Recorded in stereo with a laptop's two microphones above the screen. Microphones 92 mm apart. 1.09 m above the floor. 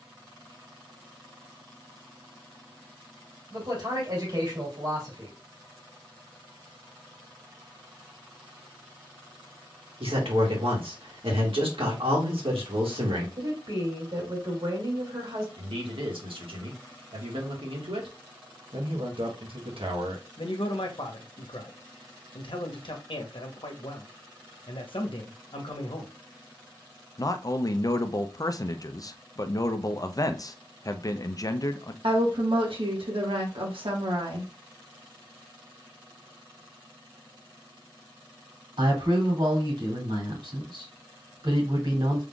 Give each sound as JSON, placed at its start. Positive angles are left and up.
{"t": 3.5, "sound": "a man speaking", "side_deg": -50, "distance_m": 2.5}
{"t": 10.0, "sound": "a man speaking", "side_deg": -75, "distance_m": 2.0}
{"t": 13.4, "sound": "a woman speaking", "side_deg": -55, "distance_m": 2.5}
{"t": 15.6, "sound": "a man speaking", "side_deg": -70, "distance_m": 1.6}
{"t": 18.7, "sound": "a man speaking", "side_deg": -70, "distance_m": 1.2}
{"t": 20.4, "sound": "a man speaking", "side_deg": 65, "distance_m": 1.0}
{"t": 27.2, "sound": "a man speaking", "side_deg": 40, "distance_m": 0.5}
{"t": 32.0, "sound": "a woman speaking", "side_deg": -70, "distance_m": 1.5}
{"t": 38.8, "sound": "a man speaking", "side_deg": -60, "distance_m": 2.5}